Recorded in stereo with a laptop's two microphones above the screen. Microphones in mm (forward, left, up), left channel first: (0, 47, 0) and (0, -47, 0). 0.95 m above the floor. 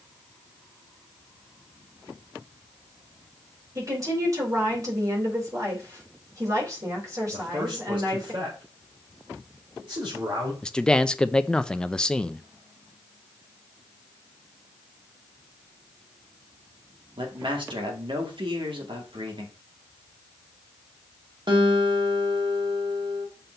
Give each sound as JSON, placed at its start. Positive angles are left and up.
{"t": 3.8, "sound": "a woman speaking", "side_deg": -35, "distance_m": 3.5}
{"t": 7.3, "sound": "a man speaking", "side_deg": -65, "distance_m": 4.0}
{"t": 10.6, "sound": "a man speaking", "side_deg": 10, "distance_m": 0.5}
{"t": 17.2, "sound": "a man speaking", "side_deg": -65, "distance_m": 2.0}
{"t": 21.5, "sound": "a guitar", "side_deg": -60, "distance_m": 2.0}